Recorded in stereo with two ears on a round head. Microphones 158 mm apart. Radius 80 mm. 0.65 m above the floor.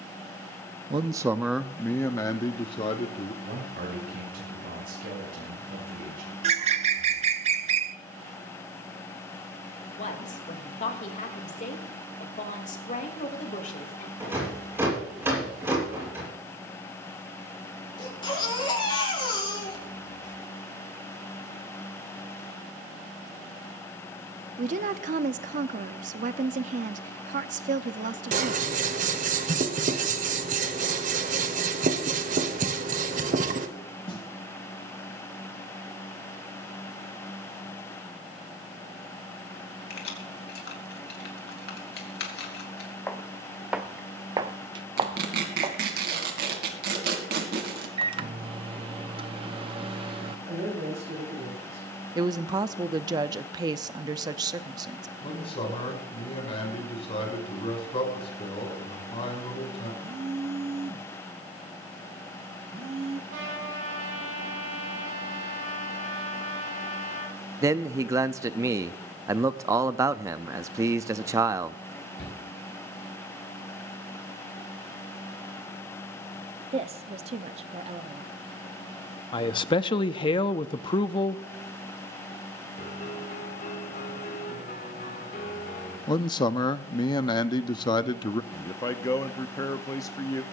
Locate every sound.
0.9 s a man speaking: 30° right (ahead or behind), 0.6 m; by 3.3 s 35° left (ahead or behind), 1.3 m
3.4 s a man speaking: 60° right (ahead or behind), 6 m
6.4 s a bird: 40° right (ahead or behind), 0.7 m
10.0 s a woman speaking: 50° left (ahead or behind), 3 m
14.2 s a rattle: 15° right (ahead or behind), 9 m
18.0 s a baby crying: 30° left (ahead or behind), 4 m
24.6 s a woman speaking: 50° right (ahead or behind), 0.7 m
28.3 s scissors: 50° right (ahead or behind), 1.5 m
34.1 s a snare drum: 30° left (ahead or behind), 4.5 m
39.9 s keys jangling: 65° left (ahead or behind), 3 m
43.1 s footsteps: 10° left (ahead or behind), 0.9 m; by 45.8 s 30° right (ahead or behind), 1.3 m
45.0 s tearing paper: 70° right (ahead or behind), 3 m
48.0 s a microwave: 30° right (ahead or behind), 0.9 m
50.5 s a man speaking: 40° right (ahead or behind), 9.5 m
52.1 s a woman speaking: 25° right (ahead or behind), 0.6 m
55.2 s a man speaking: 35° left (ahead or behind), 6.5 m
60.0 s a phone buzzing: 35° right (ahead or behind), 1.5 m
63.3 s a trumpet: 55° right (ahead or behind), 8 m
67.6 s a man speaking: 20° right (ahead or behind), 0.5 m
72.2 s a shout: 75° left (ahead or behind), 7.5 m
76.7 s a woman speaking: 40° right (ahead or behind), 0.9 m
79.3 s a man speaking: 30° left (ahead or behind), 0.5 m
82.8 s a piano: 50° left (ahead or behind), 4 m
86.1 s a man speaking: 25° left (ahead or behind), 0.6 m
88.5 s a man speaking: 20° left (ahead or behind), 0.7 m